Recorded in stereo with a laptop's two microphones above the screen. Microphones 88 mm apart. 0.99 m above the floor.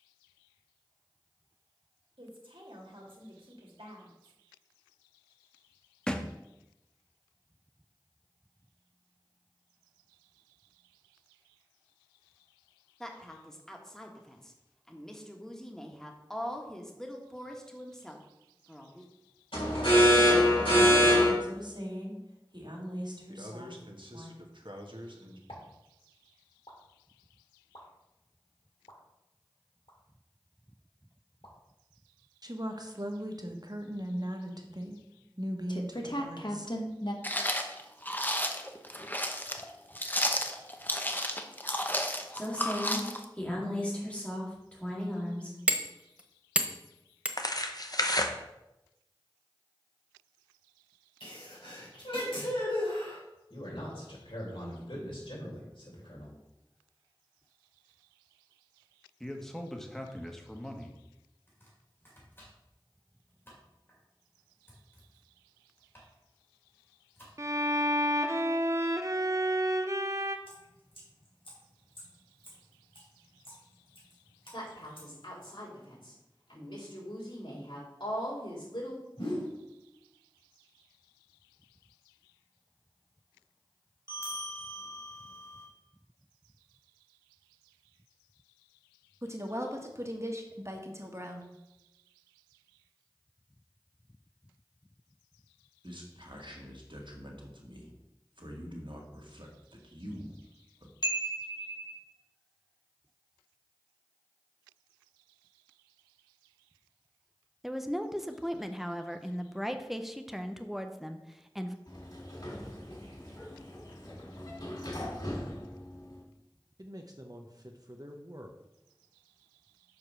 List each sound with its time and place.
2.2 s a woman speaking: 75° right (ahead or behind), 2 m
6.1 s a thud: 10° left (ahead or behind), 0.5 m
13.0 s a woman speaking: 5° left (ahead or behind), 1.5 m
19.5 s an alarm: 85° left, 4 m
21.4 s a woman speaking: 55° right (ahead or behind), 2.5 m
23.3 s a man speaking: 65° right (ahead or behind), 1.5 m
25.5 s a pop: 75° left (ahead or behind), 1.7 m
32.4 s a woman speaking: 50° right (ahead or behind), 1.3 m
35.7 s a woman speaking: 60° left (ahead or behind), 1.4 m
37.2 s chewing: 20° left (ahead or behind), 0.9 m
42.3 s a woman speaking: 15° left (ahead or behind), 1.9 m
45.7 s hammering: 15° right (ahead or behind), 1.0 m
47.4 s tearing paper: 45° left (ahead or behind), 0.8 m
51.2 s a sneeze: 80° left, 4 m
53.5 s a man speaking: 75° left (ahead or behind), 3.5 m
59.2 s a man speaking: 5° left (ahead or behind), 1.4 m
61.5 s chopping: 25° left (ahead or behind), 2.5 m
67.4 s a violin: 35° right (ahead or behind), 0.7 m
70.5 s dripping: 85° left, 3 m
74.5 s a woman speaking: 70° left (ahead or behind), 4 m
79.2 s a whoosh: 70° left (ahead or behind), 3 m
84.1 s a bell: 30° right (ahead or behind), 3 m
89.2 s a woman speaking: 35° right (ahead or behind), 1.5 m
95.8 s a man speaking: 65° right (ahead or behind), 1.8 m
101.0 s a chime: 55° left (ahead or behind), 0.9 m
107.6 s a woman speaking: 5° right (ahead or behind), 0.5 m
111.9 s a sliding door: 50° left (ahead or behind), 2.5 m
116.8 s a man speaking: 45° right (ahead or behind), 0.7 m